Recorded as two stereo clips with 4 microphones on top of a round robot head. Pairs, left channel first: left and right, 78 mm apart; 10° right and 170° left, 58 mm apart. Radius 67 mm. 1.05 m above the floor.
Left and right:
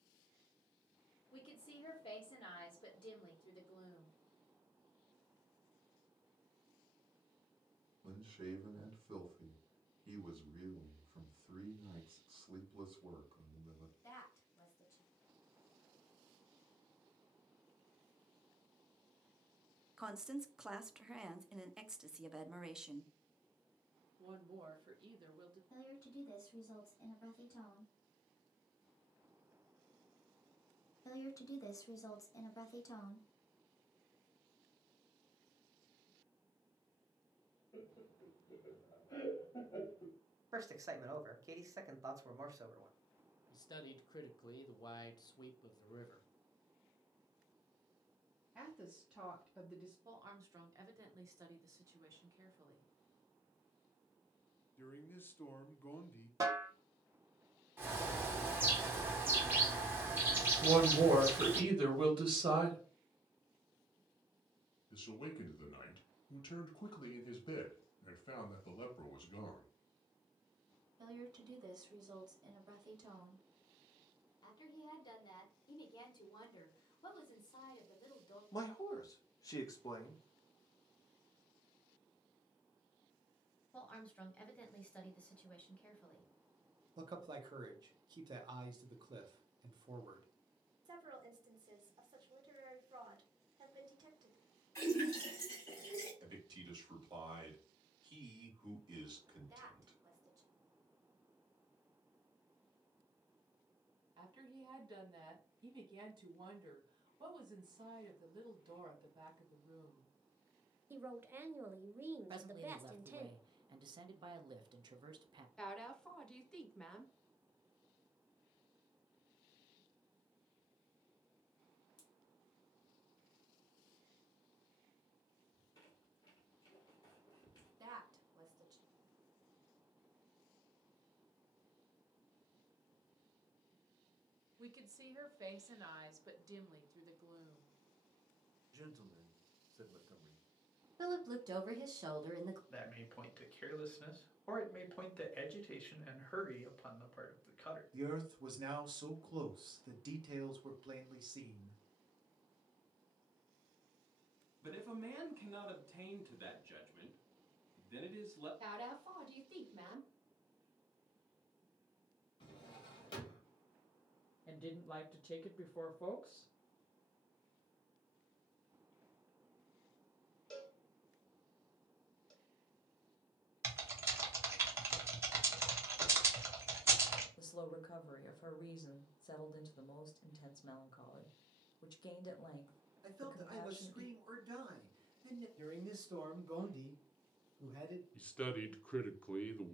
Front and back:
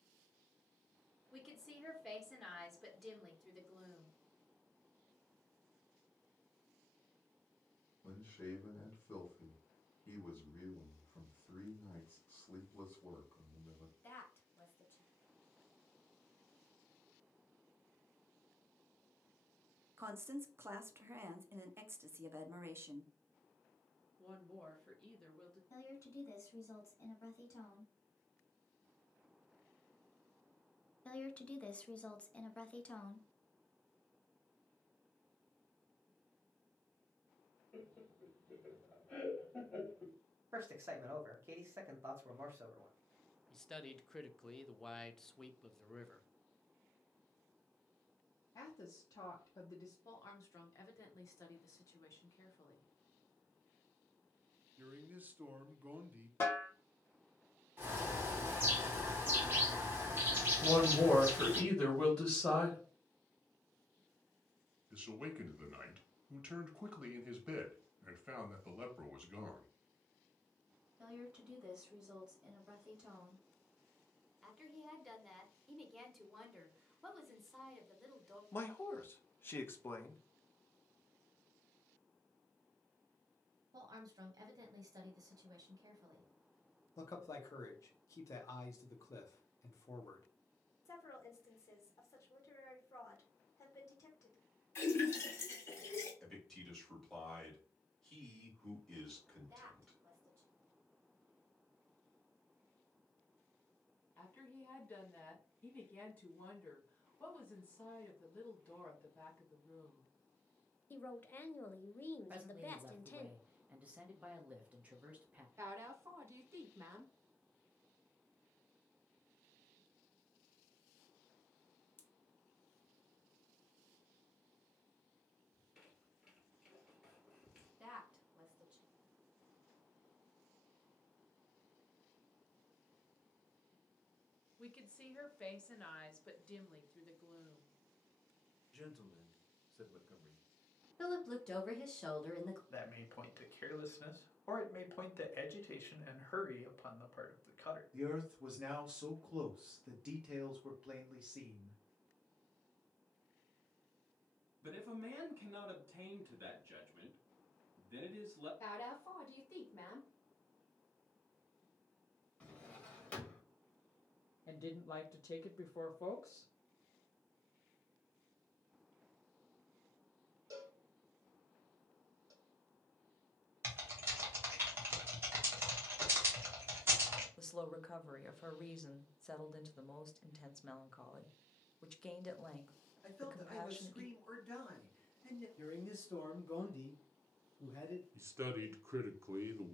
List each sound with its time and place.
1.3 s a woman speaking: 85° left, 1.0 m
8.0 s a man speaking: 75° right, 1.5 m
14.0 s a woman speaking: 40° left, 1.4 m
20.0 s a woman speaking: 170° right, 0.5 m
24.2 s a woman speaking: 90° right, 0.7 m
25.7 s a woman speaking: 20° left, 1.5 m
31.1 s a woman speaking: 55° left, 0.7 m
37.7 s laughter: 55° left, 1.0 m
40.5 s a man speaking: 135° right, 0.8 m
43.5 s a man speaking: 75° left, 0.5 m
48.5 s a woman speaking: 10° right, 0.7 m
50.0 s a woman speaking: 40° right, 0.8 m
54.8 s a man speaking: 135° left, 0.7 m
56.4 s a snare drum: 50° right, 0.9 m
57.8 s a bird: 145° right, 1.0 m
60.6 s a woman speaking: 80° right, 1.5 m
64.9 s a man speaking: 100° left, 1.3 m
71.0 s a woman speaking: 115° right, 1.4 m
74.4 s a woman speaking: 80° left, 1.1 m
78.5 s a man speaking: 45° left, 0.7 m
83.7 s a woman speaking: 165° left, 0.8 m
87.0 s a man speaking: 50° right, 0.7 m
90.8 s a woman speaking: 50° right, 0.9 m
94.8 s a splash: 25° left, 1.3 m
96.2 s a man speaking: 95° right, 1.5 m
99.5 s a woman speaking: 140° right, 1.1 m
104.2 s a woman speaking: 75° right, 1.6 m
110.9 s a woman speaking: 40° right, 0.5 m
112.3 s a man speaking: 120° right, 0.6 m
115.6 s a woman speaking: 170° left, 0.8 m
122.0 s a pop: 45° left, 0.8 m
125.5 s a squeak: 95° left, 1.1 m
127.8 s a woman speaking: 120° right, 0.9 m
134.6 s a woman speaking: 75° right, 0.6 m
138.7 s a man speaking: 100° right, 0.7 m
141.0 s a woman speaking: 85° right, 0.6 m
142.7 s a man speaking: 20° left, 0.9 m
147.9 s a man speaking: 115° right, 0.9 m
154.6 s a man speaking: 145° right, 1.7 m
158.6 s a woman speaking: 65° right, 1.3 m
162.4 s a drawer: 60° left, 1.1 m
164.5 s a woman speaking: 15° left, 0.5 m
170.5 s a cowbell: 170° left, 0.7 m
173.6 s typing on a keyboard: 145° right, 0.8 m
177.4 s a woman speaking: 70° left, 0.6 m
183.0 s a man speaking: 85° right, 1.2 m
185.6 s a man speaking: 50° right, 1.2 m
188.1 s a man speaking: 160° left, 0.7 m